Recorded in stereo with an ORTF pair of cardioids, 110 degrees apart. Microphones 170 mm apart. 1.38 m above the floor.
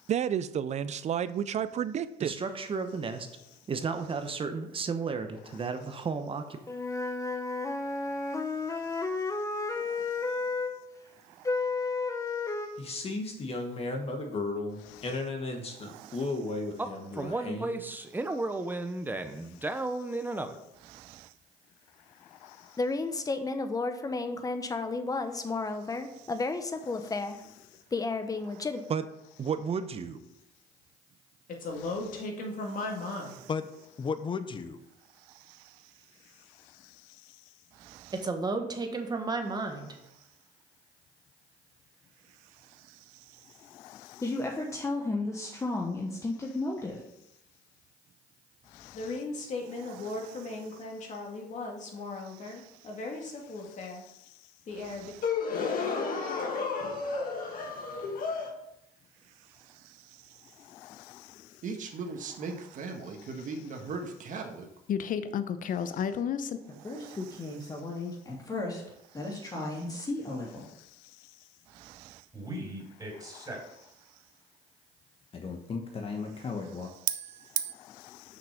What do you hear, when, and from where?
0.1 s a man speaking: 45° right, 0.5 m
2.2 s a man speaking: 35° right, 0.8 m
6.7 s a flute: 20° left, 0.9 m
12.8 s a man speaking: 35° left, 1.7 m
16.8 s a man speaking: 10° right, 0.8 m
22.8 s a woman speaking: 20° left, 1.0 m
28.9 s a man speaking: 35° right, 0.7 m
31.5 s a woman speaking: 55° left, 2.5 m
33.5 s a man speaking: 30° left, 0.7 m
38.1 s a woman speaking: 25° right, 1.4 m
44.2 s a woman speaking: 15° left, 1.2 m
48.9 s a woman speaking: 45° left, 2.5 m
55.2 s a gasp: 55° left, 1.6 m
61.6 s a man speaking: 50° right, 1.4 m
64.9 s a woman speaking: 55° left, 0.8 m
66.7 s a man speaking: 25° left, 1.3 m
68.2 s a woman speaking: 20° left, 3 m
72.3 s a man speaking: 20° right, 4 m
75.3 s a man speaking: 35° left, 1.1 m
77.1 s a bell: 50° right, 0.8 m